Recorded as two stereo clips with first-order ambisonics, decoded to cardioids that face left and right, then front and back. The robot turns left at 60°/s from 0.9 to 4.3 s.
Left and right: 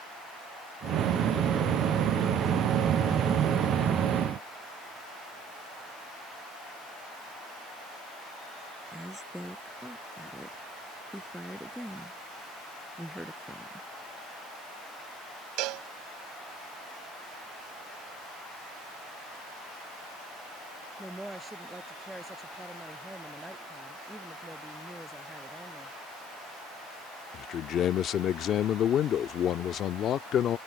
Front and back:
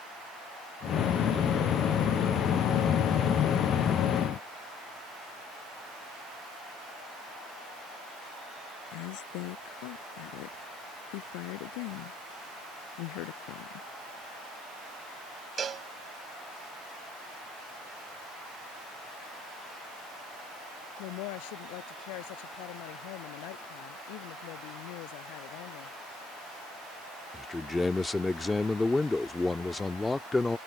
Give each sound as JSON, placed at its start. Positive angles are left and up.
{"t": 8.9, "sound": "a woman speaking", "azimuth_deg": 0}
{"t": 15.6, "sound": "a cowbell", "azimuth_deg": -115}
{"t": 21.0, "sound": "a woman speaking", "azimuth_deg": -5}
{"t": 27.3, "sound": "a man speaking", "azimuth_deg": 75}